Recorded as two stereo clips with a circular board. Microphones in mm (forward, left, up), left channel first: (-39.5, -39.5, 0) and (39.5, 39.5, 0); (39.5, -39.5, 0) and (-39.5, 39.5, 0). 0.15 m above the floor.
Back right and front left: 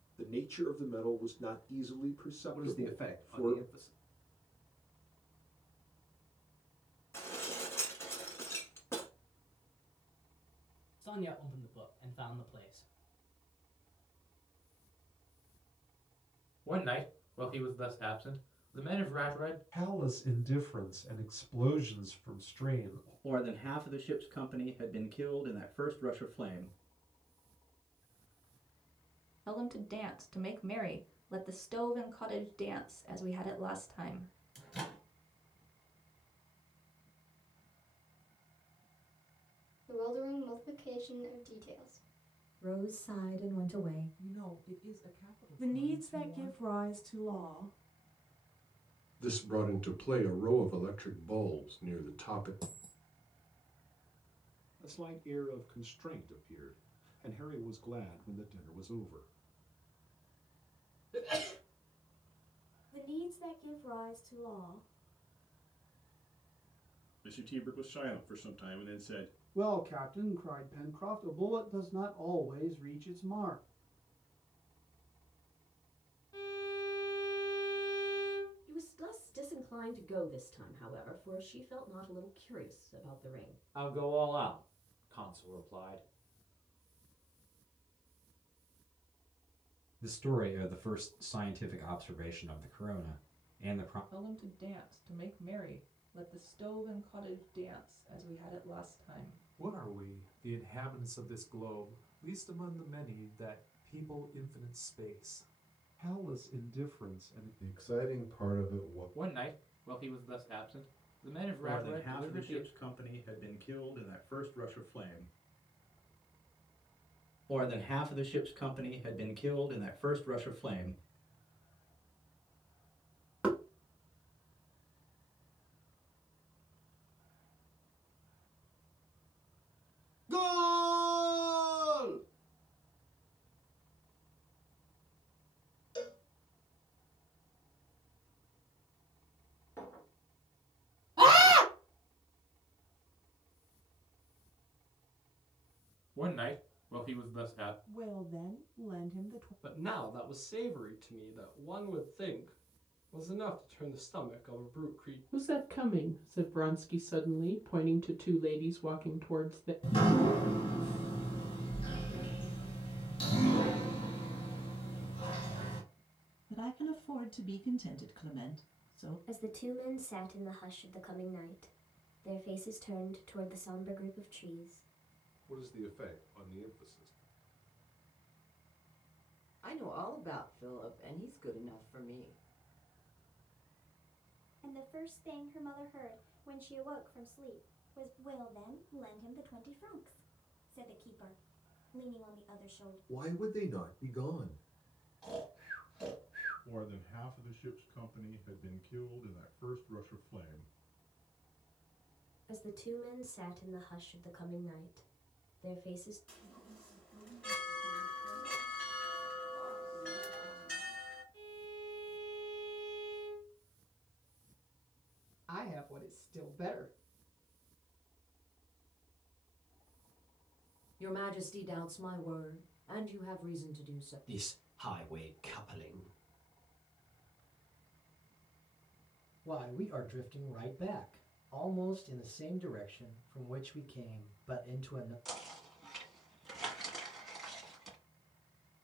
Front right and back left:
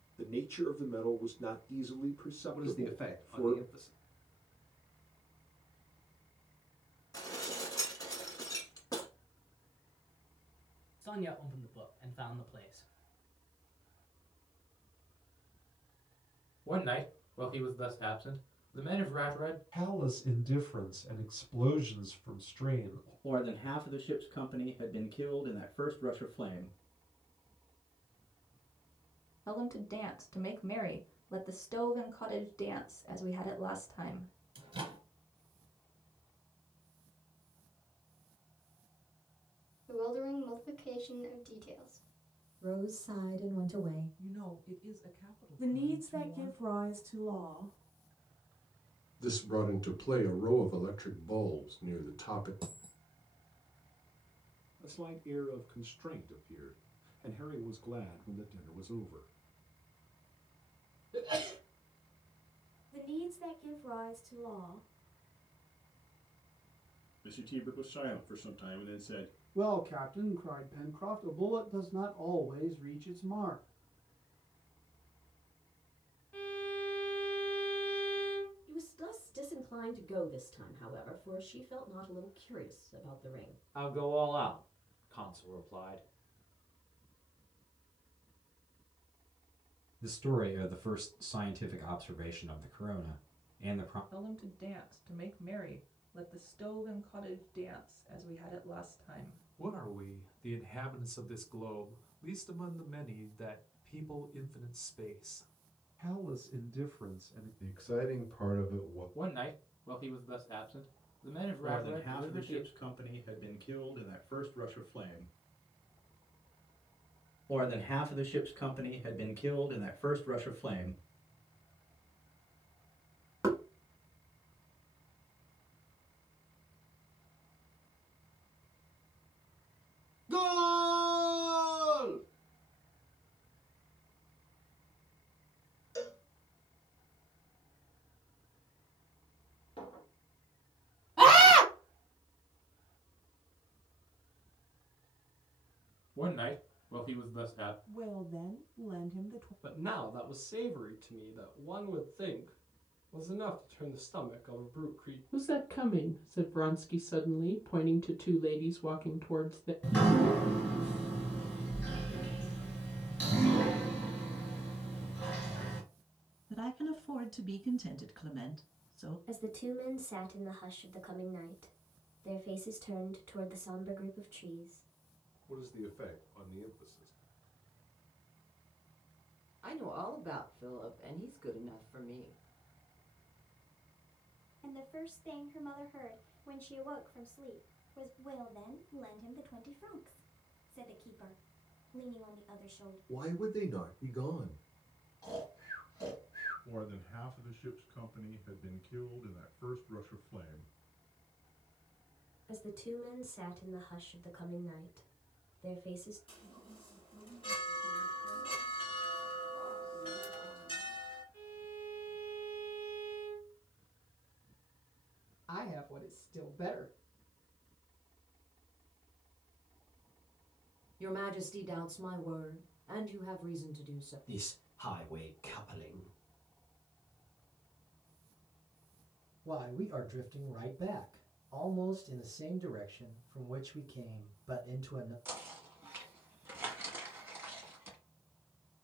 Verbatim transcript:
The nature of the metal was not easily perceptible. What is the effect on the emphasis? Sonia opened the book and found the place. One night, while he was thus absent, the men of Rat-Red, callous indifference and explosions from strain. More than half of the ship's company had been killed in that first rush of flame. Tell them to dance, to make merry. Let the stove and cottage dance as we had it last time. Bewildering multiplication of details. Rose sighed and went away. No, it is a capital. The needs that give rise to law. This brought into play a row of electric bulbs near the topic. A slight air of constraint appeared, and Harry was glad when the dinner was over. The needs that give rise to law. Mister Teabrook was silent for some time and then said, "Well, Captain," cried Pencroft, "a bullet does not always reach its mark." He was less disinclined to go this time, however, for she felt not a little curious about the ring. "I'll go all out," Consul replied. The story of the first scientific observation of the corona and the pro- Tell them to dance, to make merry. Let the stove and cottage dance as we had it last time. What are we, the inhabitants of this globe, least among the many that people infinite space? Callous indifference and the exciting part of it was one night, while he was thus absent, the men of Rat-Red, more than half of the ship's company had been killed in that first rush of flame. More than half of the ship's company had been killed in that first rush of flame. Goal! Ah! One night, while he was thus at... Well then, lend him the... Tw- but now that was savory to me that one would think was enough to turn the stomach of a brute creature. "Who's that coming?" said Vronsky suddenly, pointing to two ladies walking towards the... But I can afford to be contented, Clement, so... As the two men sat in the hush of the coming night, their faces turned toward the somber group of trees. What is the effect on the emphasis? I know all about Philip, and he's good enough for me. And the first thing her mother heard when she awoke from sleep was, "Well then, lend him the twenty francs," said the keeper, leaning on the other shoulder. Why would they not be gone? More than half of the ship's company had been killed in that first rush of flame. As the two men sat in the hush of the coming night, their faces... I have what is still better. Your Majesty doubts my word, and you have reason to do so. This highway coupling. Why, we are drifting right back, almost in the same direction from which we came, but into another...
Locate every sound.
0.2 s a man speaking: 90° right, 1.2 m
2.5 s a man speaking: 110° right, 1.0 m
7.1 s dishes clattering: 85° right, 1.0 m
11.0 s a man speaking: 110° right, 1.9 m
16.7 s a man speaking: 60° right, 1.6 m
19.7 s a man speaking: 75° right, 1.8 m
23.2 s a man speaking: 50° right, 1.3 m
29.5 s a woman speaking: 55° right, 1.1 m
34.5 s a microwave: 135° left, 1.6 m
39.9 s a woman speaking: 35° left, 1.5 m
42.6 s a woman speaking: 155° left, 1.2 m
44.2 s a woman speaking: 100° right, 1.9 m
45.6 s a woman speaking: 145° left, 1.1 m
49.2 s a man speaking: 65° right, 1.2 m
52.6 s a dropped coin: 95° left, 0.7 m
54.8 s a man speaking: 115° left, 1.0 m
61.1 s a sneeze: 135° left, 1.3 m
62.9 s a woman speaking: 140° right, 1.3 m
67.2 s a man speaking: 55° right, 1.4 m
69.5 s a man speaking: 105° left, 1.1 m
76.3 s a violin: 110° right, 0.6 m
78.7 s a woman speaking: 65° right, 2 m
83.8 s a man speaking: 15° left, 1.1 m
90.0 s a man speaking: 100° left, 1.3 m
94.1 s a woman speaking: 50° left, 1.5 m
99.6 s a man speaking: 30° left, 1.1 m
106.0 s a man speaking: 95° left, 1.7 m
107.6 s a man speaking: 120° right, 1.9 m
109.2 s a man speaking: 45° right, 1.6 m
111.6 s a man speaking: 80° right, 1.4 m
117.5 s a man speaking: 50° right, 1.5 m
123.4 s knocking: 110° left, 0.8 m
130.3 s a shout: 80° left, 1.1 m
135.9 s a cowbell: 100° right, 0.6 m
139.8 s a clink: 75° right, 1.2 m
141.2 s a scream: 50° left, 1.7 m
146.2 s a man speaking: 50° right, 1.5 m
147.9 s a woman speaking: 100° left, 1.6 m
149.6 s a man speaking: 130° left, 1.6 m
155.3 s a woman speaking: 5° right, 1.3 m
159.8 s dripping: 115° right, 1.9 m
166.5 s a woman speaking: 135° right, 1.5 m
169.3 s a woman speaking: 175° left, 1.1 m
175.5 s a man speaking: 50° right, 1.5 m
179.6 s a woman speaking: 170° right, 1.5 m
184.6 s a woman speaking: straight ahead, 1.4 m
188.2 s a woman speaking: 130° right, 1.3 m
193.1 s a man speaking: 90° right, 1.5 m
195.2 s snoring: 45° right, 1.6 m
196.7 s a man speaking: 105° right, 2 m
202.5 s a woman speaking: 100° right, 2.0 m
206.3 s a chime: 55° right, 1.6 m
211.3 s a violin: 155° right, 1.3 m
215.5 s a woman speaking: 35° right, 1.2 m
221.0 s a woman speaking: 160° right, 1.2 m
224.3 s a man speaking: 45° right, 1.3 m
229.4 s a man speaking: 150° left, 1.8 m
235.2 s knocking: 135° left, 1.0 m